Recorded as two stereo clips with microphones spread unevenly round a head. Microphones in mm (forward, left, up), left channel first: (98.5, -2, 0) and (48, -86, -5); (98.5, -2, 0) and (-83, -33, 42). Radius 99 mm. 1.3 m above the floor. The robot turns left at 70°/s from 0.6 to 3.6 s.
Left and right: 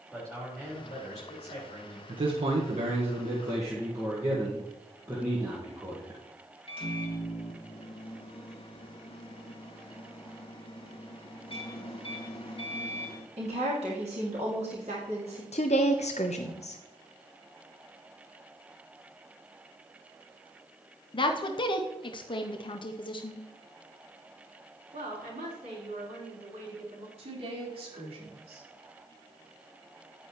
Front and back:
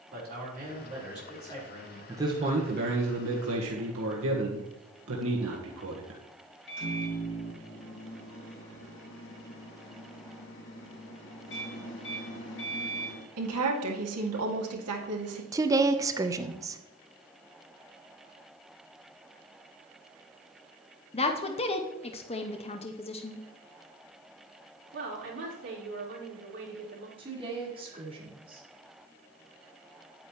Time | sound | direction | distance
0.1 | a man speaking | 145° left | 4 m
2.1 | a man speaking | 90° right | 1.4 m
6.7 | a microwave | 35° left | 2 m
13.4 | a woman speaking | straight behind | 2 m
15.5 | a woman speaking | 115° left | 0.6 m
21.1 | a woman speaking | 45° left | 0.7 m
24.9 | a woman speaking | 145° right | 4 m
27.2 | a woman speaking | 105° right | 4 m